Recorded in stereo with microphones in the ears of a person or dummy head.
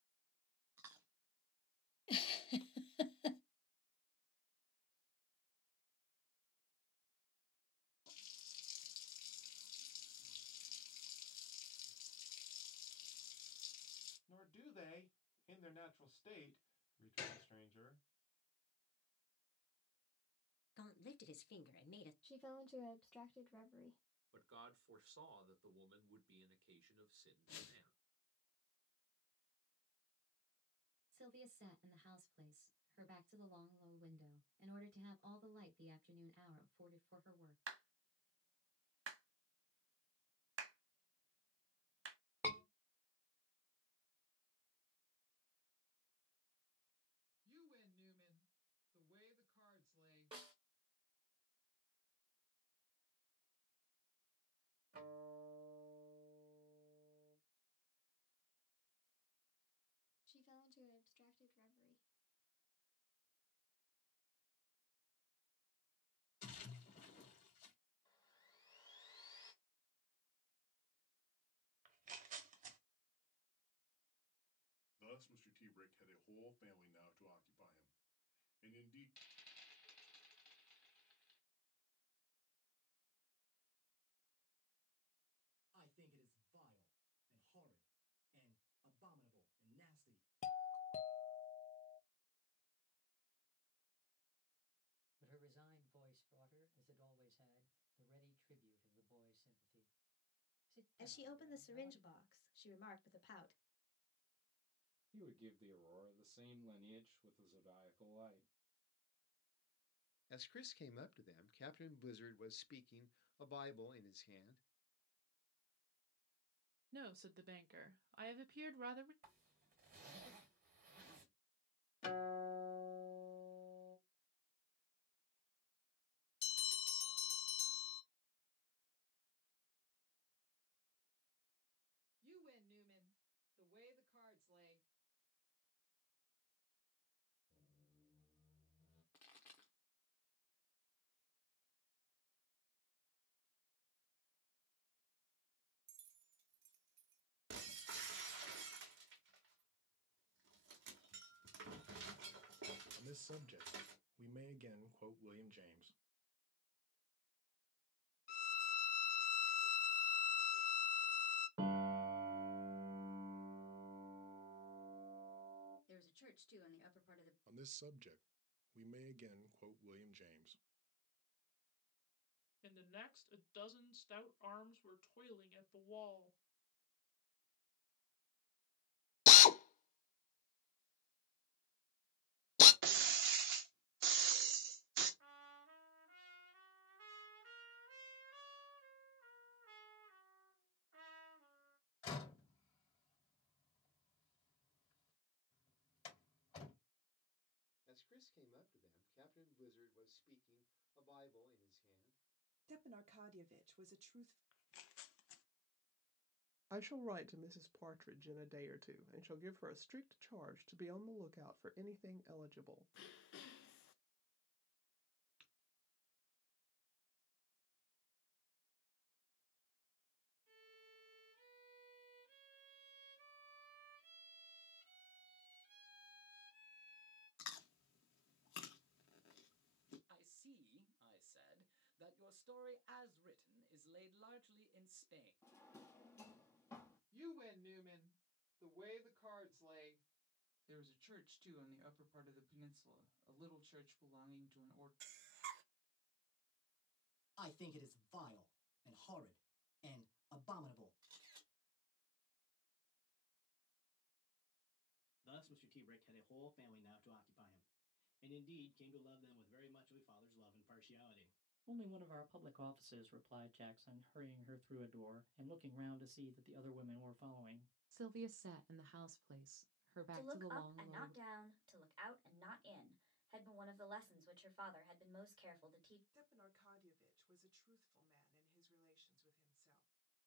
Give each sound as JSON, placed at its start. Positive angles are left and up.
{"t": 0.8, "sound": "chewing", "side_deg": -20, "distance_m": 0.8}
{"t": 2.1, "sound": "a giggle", "side_deg": 25, "distance_m": 0.6}
{"t": 8.1, "sound": "a running tap", "side_deg": 45, "distance_m": 1.2}
{"t": 14.3, "sound": "a man speaking", "side_deg": 30, "distance_m": 1.4}
{"t": 17.2, "sound": "a gunshot", "side_deg": 50, "distance_m": 3.0}
{"t": 20.8, "sound": "a woman speaking", "side_deg": 55, "distance_m": 1.0}
{"t": 22.2, "sound": "a woman speaking", "side_deg": 0, "distance_m": 0.7}
{"t": 24.3, "sound": "a man speaking", "side_deg": -85, "distance_m": 1.2}
{"t": 27.5, "sound": "a whoosh", "side_deg": 75, "distance_m": 1.5}
{"t": 31.1, "sound": "a woman speaking", "side_deg": -60, "distance_m": 3.5}
{"t": 37.7, "sound": "a clap", "side_deg": -80, "distance_m": 1.5}
{"t": 42.4, "sound": "a scream", "side_deg": -15, "distance_m": 2.0}
{"t": 47.5, "sound": "a woman speaking", "side_deg": -25, "distance_m": 4.0}
{"t": 50.3, "sound": "a snare drum", "side_deg": -30, "distance_m": 3.5}
{"t": 54.9, "sound": "a guitar", "side_deg": -50, "distance_m": 3.5}
{"t": 60.3, "sound": "a woman speaking", "side_deg": 40, "distance_m": 2.0}
{"t": 66.4, "sound": "a splash", "side_deg": 50, "distance_m": 3.5}
{"t": 68.0, "sound": "sawing", "side_deg": 15, "distance_m": 1.6}
{"t": 71.8, "sound": "tearing paper", "side_deg": -50, "distance_m": 1.2}
{"t": 75.0, "sound": "a man speaking", "side_deg": 50, "distance_m": 2.5}
{"t": 79.2, "sound": "a rattle", "side_deg": 0, "distance_m": 1.9}
{"t": 85.7, "sound": "a man speaking", "side_deg": -50, "distance_m": 2.5}
{"t": 90.4, "sound": "a doorbell", "side_deg": 35, "distance_m": 0.6}
{"t": 95.2, "sound": "a man speaking", "side_deg": -20, "distance_m": 2.5}
{"t": 101.0, "sound": "a woman speaking", "side_deg": 55, "distance_m": 1.6}
{"t": 105.1, "sound": "a man speaking", "side_deg": -30, "distance_m": 1.0}
{"t": 110.3, "sound": "a man speaking", "side_deg": 55, "distance_m": 0.8}
{"t": 116.9, "sound": "a woman speaking", "side_deg": -50, "distance_m": 0.9}
{"t": 119.2, "sound": "a zipper", "side_deg": -55, "distance_m": 3.5}
{"t": 122.0, "sound": "a guitar", "side_deg": 45, "distance_m": 3.0}
{"t": 126.4, "sound": "a bell", "side_deg": 30, "distance_m": 3.0}
{"t": 132.2, "sound": "a woman speaking", "side_deg": -55, "distance_m": 2.0}
{"t": 137.5, "sound": "a squeak", "side_deg": 35, "distance_m": 3.5}
{"t": 139.1, "sound": "a pop", "side_deg": 5, "distance_m": 0.8}
{"t": 145.9, "sound": "keys jangling", "side_deg": -60, "distance_m": 1.4}
{"t": 147.5, "sound": "breaking glass", "side_deg": -70, "distance_m": 1.6}
{"t": 152.9, "sound": "a man speaking", "side_deg": -45, "distance_m": 0.9}
{"t": 158.3, "sound": "a violin", "side_deg": 45, "distance_m": 0.7}
{"t": 161.6, "sound": "a piano", "side_deg": -30, "distance_m": 1.3}
{"t": 165.9, "sound": "a woman speaking", "side_deg": 65, "distance_m": 2.5}
{"t": 167.5, "sound": "a man speaking", "side_deg": -45, "distance_m": 0.6}
{"t": 172.6, "sound": "a woman speaking", "side_deg": 50, "distance_m": 1.6}
{"t": 179.3, "sound": "a drill", "side_deg": 40, "distance_m": 0.6}
{"t": 182.8, "sound": "breaking glass", "side_deg": -75, "distance_m": 1.1}
{"t": 185.2, "sound": "a trumpet", "side_deg": -70, "distance_m": 2.0}
{"t": 192.0, "sound": "a door slam", "side_deg": 30, "distance_m": 3.5}
{"t": 197.9, "sound": "a man speaking", "side_deg": 25, "distance_m": 1.9}
{"t": 202.7, "sound": "a woman speaking", "side_deg": -40, "distance_m": 0.9}
{"t": 204.5, "sound": "tearing paper", "side_deg": 80, "distance_m": 0.7}
{"t": 206.7, "sound": "a woman speaking", "side_deg": -15, "distance_m": 0.5}
{"t": 212.9, "sound": "throat clearing", "side_deg": 55, "distance_m": 0.7}
{"t": 215.4, "sound": "tapping", "side_deg": -10, "distance_m": 1.9}
{"t": 220.5, "sound": "a violin", "side_deg": -45, "distance_m": 3.0}
{"t": 227.4, "sound": "chewing", "side_deg": 60, "distance_m": 1.0}
{"t": 230.1, "sound": "a man speaking", "side_deg": -60, "distance_m": 1.1}
{"t": 235.4, "sound": "a drawer", "side_deg": 10, "distance_m": 1.0}
{"t": 237.1, "sound": "a woman speaking", "side_deg": -20, "distance_m": 2.0}
{"t": 240.7, "sound": "a woman speaking", "side_deg": -30, "distance_m": 2.0}
{"t": 245.0, "sound": "breathing", "side_deg": -75, "distance_m": 0.6}
{"t": 247.4, "sound": "a man speaking", "side_deg": 25, "distance_m": 2.5}
{"t": 251.0, "sound": "a camera shutter", "side_deg": -30, "distance_m": 1.7}
{"t": 255.2, "sound": "a man speaking", "side_deg": 45, "distance_m": 1.8}
{"t": 261.7, "sound": "a man speaking", "side_deg": -40, "distance_m": 1.3}
{"t": 267.9, "sound": "a woman speaking", "side_deg": -75, "distance_m": 0.6}
{"t": 270.1, "sound": "a woman speaking", "side_deg": -30, "distance_m": 3.0}
{"t": 276.1, "sound": "a woman speaking", "side_deg": -25, "distance_m": 3.5}